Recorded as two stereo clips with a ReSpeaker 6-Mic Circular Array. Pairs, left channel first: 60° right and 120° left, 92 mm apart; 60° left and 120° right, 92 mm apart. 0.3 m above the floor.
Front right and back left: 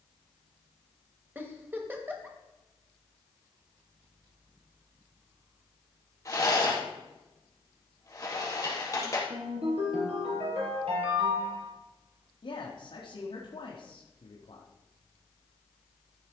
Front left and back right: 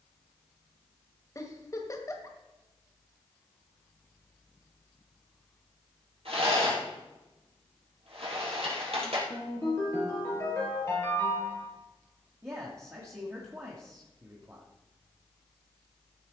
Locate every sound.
1.4 s a giggle: 70° left, 1.6 m
6.2 s a rattle: 115° right, 3.5 m
9.3 s a ringtone: 120° left, 3.5 m
12.4 s a man speaking: 60° right, 1.7 m